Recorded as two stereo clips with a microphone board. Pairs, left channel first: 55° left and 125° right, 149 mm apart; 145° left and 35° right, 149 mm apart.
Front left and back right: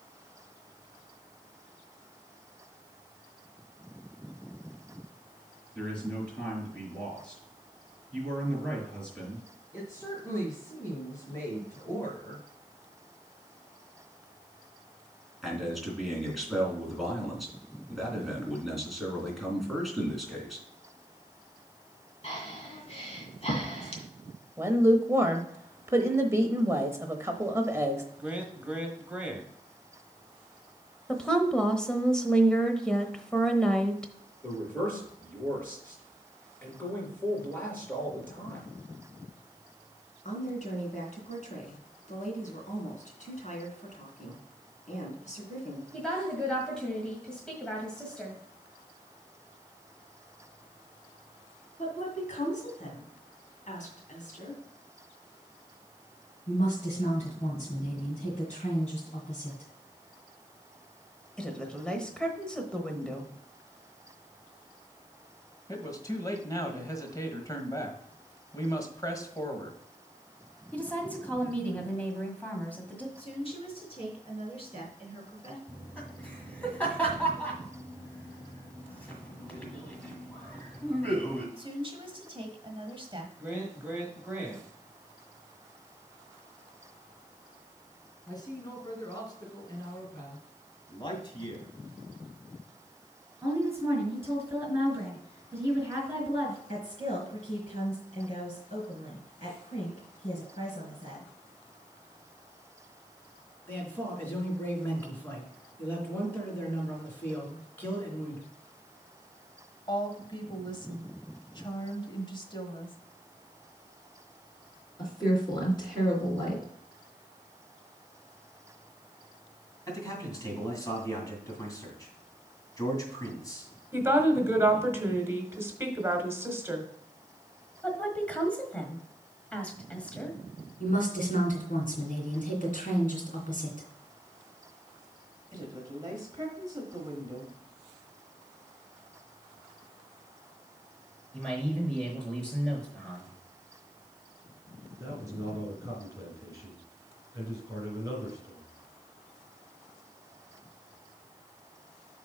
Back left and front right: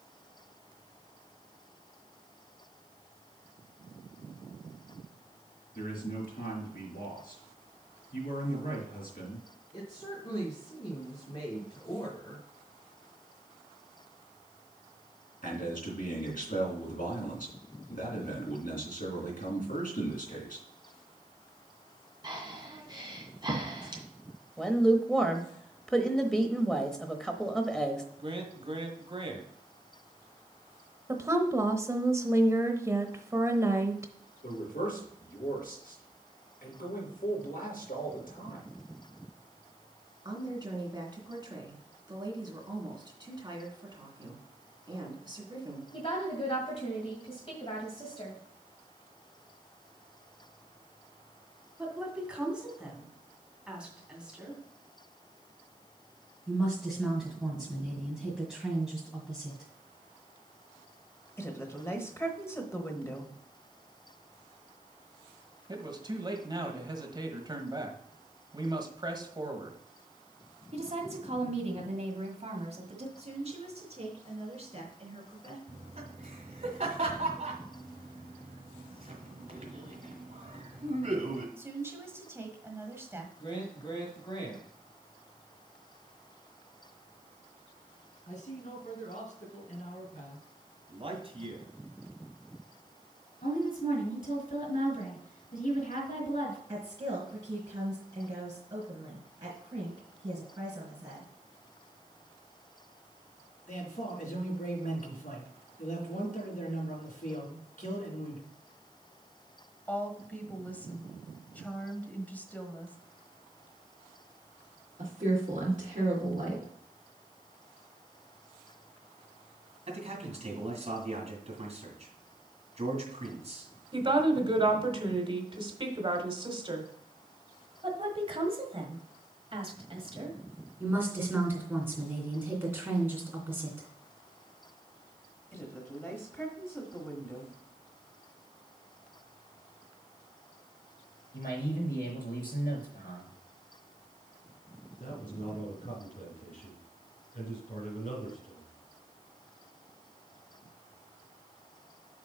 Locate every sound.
5.8 s a man speaking: 140° left, 4.5 m
9.7 s a woman speaking: 115° left, 1.7 m
15.4 s a man speaking: 145° left, 3 m
22.2 s breathing: 20° left, 1.9 m
24.6 s a woman speaking: 135° right, 0.9 m
28.2 s a man speaking: 50° right, 1.5 m
31.1 s a woman speaking: 20° right, 0.9 m
34.4 s a man speaking: 130° left, 4 m
40.2 s a woman speaking: 25° left, 3 m
45.9 s a woman speaking: 135° left, 1.9 m
51.8 s a woman speaking: 50° left, 2.5 m
56.5 s a woman speaking: 50° left, 2 m
61.4 s a woman speaking: 125° left, 1.1 m
65.7 s a man speaking: 5° left, 1.4 m
70.7 s a woman speaking: 20° right, 1.8 m
73.2 s a woman speaking: 10° left, 3.5 m
75.7 s laughter: 25° right, 1.7 m
81.6 s a woman speaking: 100° right, 1.4 m
83.4 s a man speaking: 160° left, 1.9 m
88.3 s a man speaking: 120° left, 4 m
90.9 s a man speaking: 5° left, 2 m
93.4 s a woman speaking: 165° left, 4.5 m
96.7 s a woman speaking: 30° left, 3 m
103.7 s a man speaking: 130° left, 3.5 m
109.9 s a woman speaking: 75° left, 1.1 m
115.0 s a woman speaking: 5° right, 3 m
119.9 s a man speaking: 5° right, 2.5 m
123.9 s a woman speaking: 60° right, 1.4 m
127.8 s a woman speaking: 20° right, 1.6 m
130.8 s a woman speaking: 40° left, 2.5 m
135.5 s a woman speaking: 155° right, 1.2 m
141.3 s a man speaking: 140° left, 4.5 m
144.9 s a man speaking: 170° left, 3 m